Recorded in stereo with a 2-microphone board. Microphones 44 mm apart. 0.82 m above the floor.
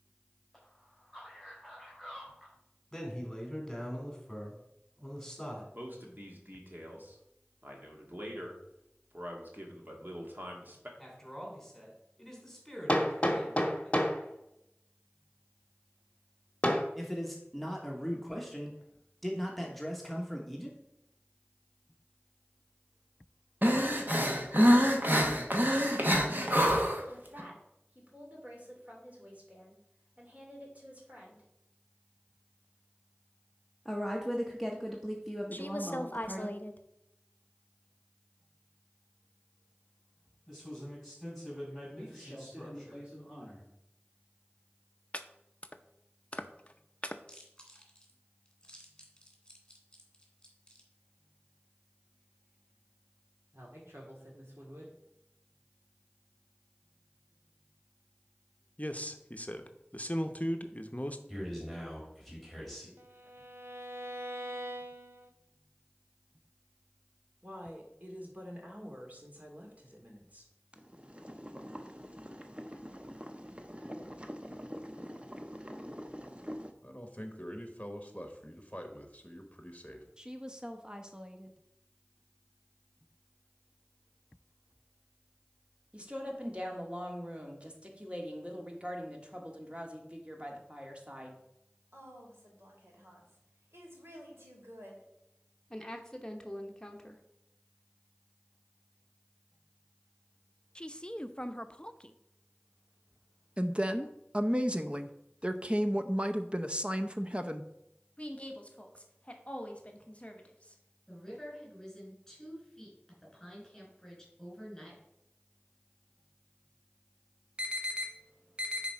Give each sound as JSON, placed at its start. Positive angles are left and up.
{"t": 0.5, "sound": "a man speaking", "side_deg": -5, "distance_m": 5.0}
{"t": 2.9, "sound": "a man speaking", "side_deg": 10, "distance_m": 2.5}
{"t": 5.7, "sound": "a man speaking", "side_deg": -50, "distance_m": 1.9}
{"t": 11.0, "sound": "a man speaking", "side_deg": 5, "distance_m": 3.5}
{"t": 12.9, "sound": "hammering", "side_deg": 30, "distance_m": 1.1}
{"t": 16.9, "sound": "a man speaking", "side_deg": 0, "distance_m": 1.2}
{"t": 23.6, "sound": "breathing", "side_deg": -50, "distance_m": 1.3}
{"t": 27.1, "sound": "a woman speaking", "side_deg": -35, "distance_m": 3.0}
{"t": 33.9, "sound": "a woman speaking", "side_deg": 0, "distance_m": 0.9}
{"t": 35.5, "sound": "a woman speaking", "side_deg": 45, "distance_m": 0.7}
{"t": 40.5, "sound": "a man speaking", "side_deg": -5, "distance_m": 5.0}
{"t": 42.0, "sound": "a man speaking", "side_deg": -15, "distance_m": 1.9}
{"t": 45.1, "sound": "chopping", "side_deg": 30, "distance_m": 0.5}
{"t": 47.3, "sound": "chewing", "side_deg": 15, "distance_m": 1.9}
{"t": 53.5, "sound": "a man speaking", "side_deg": -80, "distance_m": 1.8}
{"t": 58.8, "sound": "a man speaking", "side_deg": 35, "distance_m": 0.7}
{"t": 61.3, "sound": "a man speaking", "side_deg": 0, "distance_m": 3.5}
{"t": 63.0, "sound": "a violin", "side_deg": -70, "distance_m": 0.7}
{"t": 67.4, "sound": "a woman speaking", "side_deg": -40, "distance_m": 2.0}
{"t": 70.7, "sound": "boiling", "side_deg": -25, "distance_m": 0.6}
{"t": 76.8, "sound": "a man speaking", "side_deg": 30, "distance_m": 1.0}
{"t": 80.2, "sound": "a woman speaking", "side_deg": -20, "distance_m": 0.7}
{"t": 85.9, "sound": "a woman speaking", "side_deg": -30, "distance_m": 1.4}
{"t": 91.9, "sound": "a woman speaking", "side_deg": -80, "distance_m": 3.0}
{"t": 95.7, "sound": "a woman speaking", "side_deg": 15, "distance_m": 1.1}
{"t": 100.8, "sound": "a woman speaking", "side_deg": 20, "distance_m": 0.5}
{"t": 103.6, "sound": "a woman speaking", "side_deg": -25, "distance_m": 0.6}
{"t": 108.2, "sound": "a woman speaking", "side_deg": 30, "distance_m": 1.2}
{"t": 111.1, "sound": "a woman speaking", "side_deg": 10, "distance_m": 4.5}
{"t": 117.6, "sound": "an alarm", "side_deg": -25, "distance_m": 1.4}